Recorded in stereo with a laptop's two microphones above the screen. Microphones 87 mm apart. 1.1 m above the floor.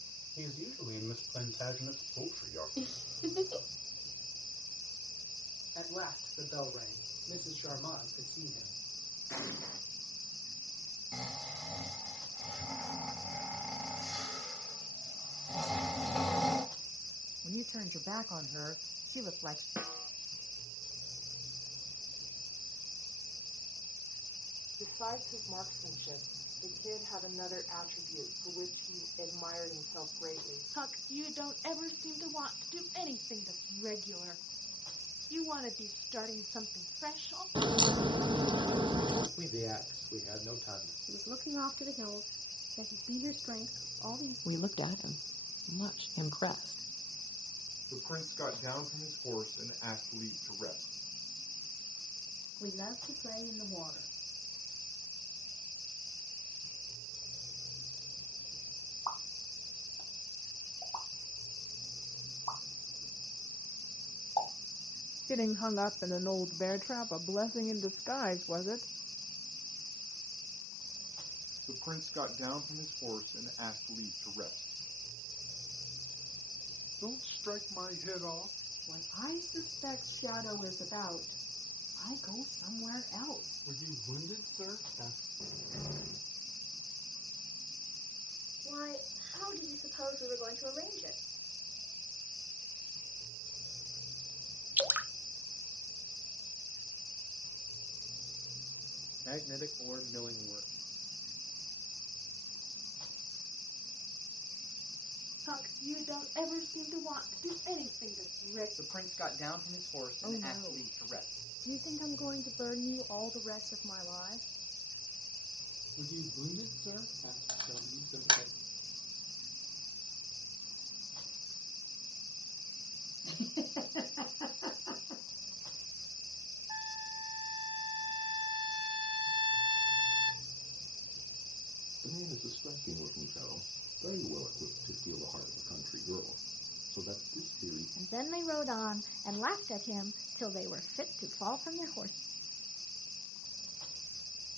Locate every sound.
0.4 s a man speaking: 70° left (ahead or behind), 5.5 m
2.8 s a giggle: centre (ahead or behind), 2.5 m
5.8 s a man speaking: 80° left, 4 m
9.3 s an explosion: 25° left (ahead or behind), 3.5 m
11.1 s snoring: 5° left (ahead or behind), 3.5 m
17.4 s a man speaking: 40° right (ahead or behind), 0.8 m
19.8 s a snare drum: 20° right (ahead or behind), 0.6 m
24.8 s a woman speaking: 25° left (ahead or behind), 4.5 m
30.7 s a woman speaking: 10° right (ahead or behind), 1.8 m
37.5 s a crack: 60° right (ahead or behind), 0.6 m
39.4 s a man speaking: 15° left (ahead or behind), 1.2 m
41.1 s a woman speaking: 45° right (ahead or behind), 1.0 m
44.5 s a woman speaking: 85° left, 0.5 m
47.9 s a man speaking: 40° left (ahead or behind), 3.5 m
52.6 s a woman speaking: 45° left (ahead or behind), 2.5 m
59.1 s a pop: 70° left (ahead or behind), 2 m
65.3 s a woman speaking: 20° left (ahead or behind), 0.6 m
71.7 s a man speaking: 55° right (ahead or behind), 1.7 m
77.0 s a man speaking: 15° left (ahead or behind), 2 m
78.9 s a woman speaking: 50° left (ahead or behind), 2.5 m
83.7 s a man speaking: 25° left (ahead or behind), 4.5 m
85.4 s a cupboard door: 30° left (ahead or behind), 0.8 m
88.7 s a woman speaking: 10° right (ahead or behind), 4 m
94.8 s dripping: 15° right (ahead or behind), 0.6 m
99.2 s a man speaking: 30° left (ahead or behind), 1.0 m
105.5 s a woman speaking: 20° right (ahead or behind), 3.5 m
108.8 s a man speaking: 25° left (ahead or behind), 1.7 m
110.2 s a woman speaking: 45° left (ahead or behind), 1.4 m
116.0 s a man speaking: 75° left (ahead or behind), 3 m
117.5 s a camera shutter: 65° right (ahead or behind), 1.7 m
123.2 s a giggle: 55° left (ahead or behind), 2.5 m
126.7 s a trumpet: 65° right (ahead or behind), 1.2 m
132.0 s a man speaking: 70° right (ahead or behind), 2.0 m
138.0 s a woman speaking: 15° left (ahead or behind), 0.8 m